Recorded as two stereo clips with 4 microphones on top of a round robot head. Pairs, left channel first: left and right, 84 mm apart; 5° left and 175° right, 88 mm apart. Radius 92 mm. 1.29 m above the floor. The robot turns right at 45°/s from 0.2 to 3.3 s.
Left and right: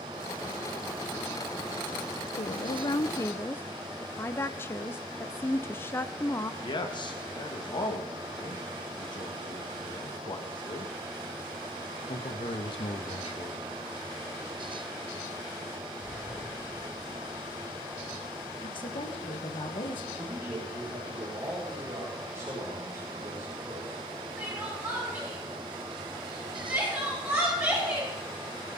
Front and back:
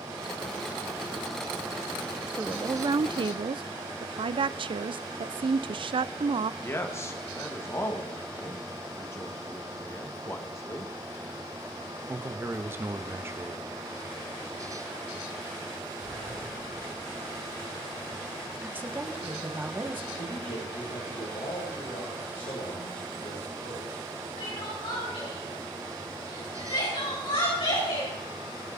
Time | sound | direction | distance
2.4 | a woman speaking | 115° left | 0.5 m
6.6 | a man speaking | 65° left | 1.9 m
12.1 | a man speaking | 120° left | 1.2 m
16.0 | a sliding door | 5° left | 5.5 m
18.6 | a woman speaking | 115° left | 2 m
20.1 | a man speaking | 35° right | 5.5 m
24.4 | crying | 15° right | 9.5 m